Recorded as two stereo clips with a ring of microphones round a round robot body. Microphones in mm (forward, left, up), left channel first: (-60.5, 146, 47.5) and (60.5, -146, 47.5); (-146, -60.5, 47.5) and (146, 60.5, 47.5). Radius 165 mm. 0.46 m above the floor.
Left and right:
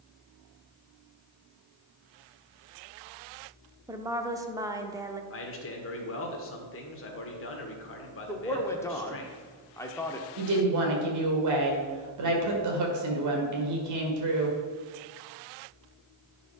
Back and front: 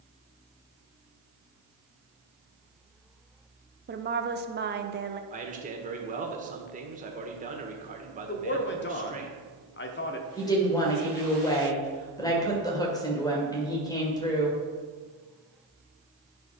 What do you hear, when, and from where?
3.9 s a woman speaking: 5° left, 0.8 m
5.3 s a man speaking: 80° left, 1.5 m
8.3 s a man speaking: 175° right, 1.0 m
10.4 s a woman speaking: 80° right, 2 m